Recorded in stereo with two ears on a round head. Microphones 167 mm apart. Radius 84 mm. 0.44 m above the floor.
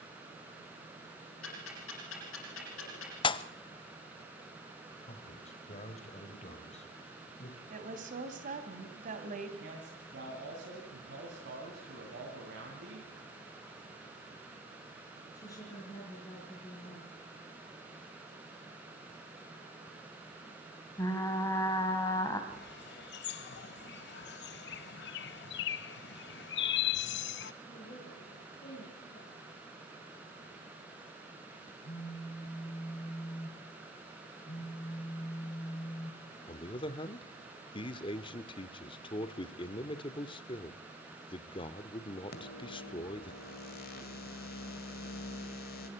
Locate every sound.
1.4 s ticking: 80° left, 8.5 m
3.2 s a pop: 25° left (ahead or behind), 0.6 m
5.0 s a man speaking: 40° left (ahead or behind), 2 m
7.7 s a woman speaking: 45° right (ahead or behind), 3 m
9.6 s a man speaking: 60° right (ahead or behind), 3 m
15.3 s a woman speaking: 15° left (ahead or behind), 5 m
21.0 s frying: 20° left (ahead or behind), 2 m
22.5 s a bird: 65° left (ahead or behind), 0.5 m
27.7 s a woman speaking: 45° left (ahead or behind), 5 m
31.8 s a phone buzzing: 35° left (ahead or behind), 9 m
36.5 s a man speaking: 25° left (ahead or behind), 0.8 m
42.3 s a microwave: 55° left (ahead or behind), 2 m